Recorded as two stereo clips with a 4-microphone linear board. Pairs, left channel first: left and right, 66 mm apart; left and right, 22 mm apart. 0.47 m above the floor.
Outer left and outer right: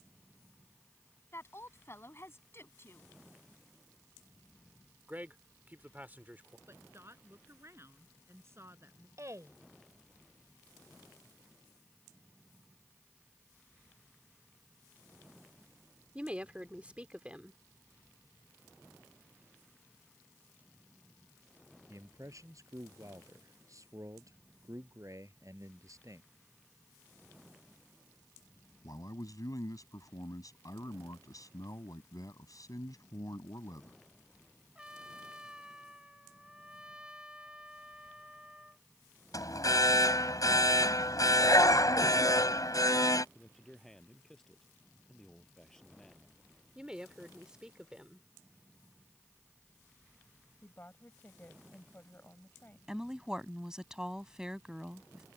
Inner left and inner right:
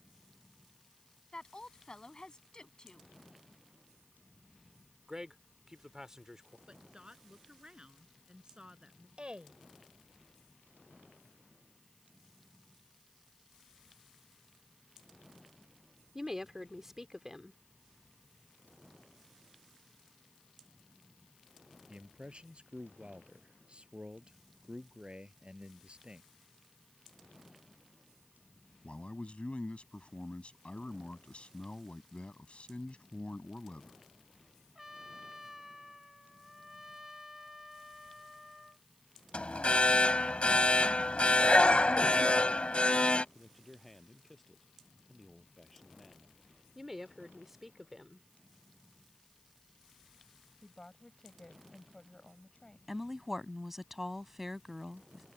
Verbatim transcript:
That old fellow has duped you. Greg, keep the passengers quiet. But Dot looked around and saw them. Oh! You may have heard me speak of him. The impressions grew wilder, swirled, grew gray, and indistinct. While I was viewing this performance, I remarked a smell like that of singed horn or leather. He lifted her hand and kissed it in the old-fashioned manner. You may have heard me speak of him. He bought her ticket and put her on the train. Emily Wharton was a tall, fair girl with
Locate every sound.
1.3 s a woman speaking: 40° left (ahead or behind)
5.1 s a man speaking: 30° right (ahead or behind)
6.7 s a woman speaking: 45° right (ahead or behind)
9.2 s a woman speaking: 55° right (ahead or behind)
16.1 s a woman speaking: 20° right (ahead or behind)
21.9 s a man speaking: 55° right (ahead or behind)
28.8 s a man speaking: 70° left (ahead or behind)
34.8 s a trumpet: 10° right (ahead or behind)
39.3 s an alarm: 70° left (ahead or behind)
43.4 s a man speaking: 10° left (ahead or behind)
46.8 s a woman speaking: 10° right (ahead or behind)
50.6 s a woman speaking: 35° left (ahead or behind)
52.9 s a woman speaking: 10° right (ahead or behind)